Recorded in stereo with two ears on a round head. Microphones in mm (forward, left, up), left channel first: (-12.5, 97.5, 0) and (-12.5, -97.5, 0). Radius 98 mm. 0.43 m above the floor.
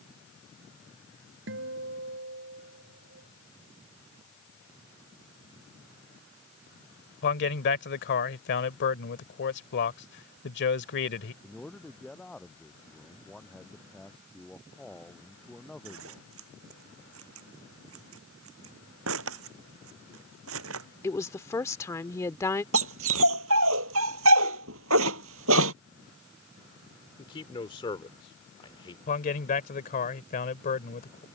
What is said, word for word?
Upon getting back to the car, he found it burdened with the quartz blocks that Joes greeted. He In order to get out of this room, one had to pass through a hall into another room. It was the first time he had dined. We keep no servants. I hate Upon getting back to the car, he found it burdened with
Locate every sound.
1.5 s a guitar: 60° right (ahead or behind)
7.2 s a man speaking: 55° left (ahead or behind)
11.4 s a man speaking: 5° left (ahead or behind)
15.8 s scissors: 75° right (ahead or behind)
21.0 s a woman speaking: 15° left (ahead or behind)
22.7 s a dog barking: 65° right (ahead or behind)
27.2 s a man speaking: 20° left (ahead or behind)
29.1 s a man speaking: 40° left (ahead or behind)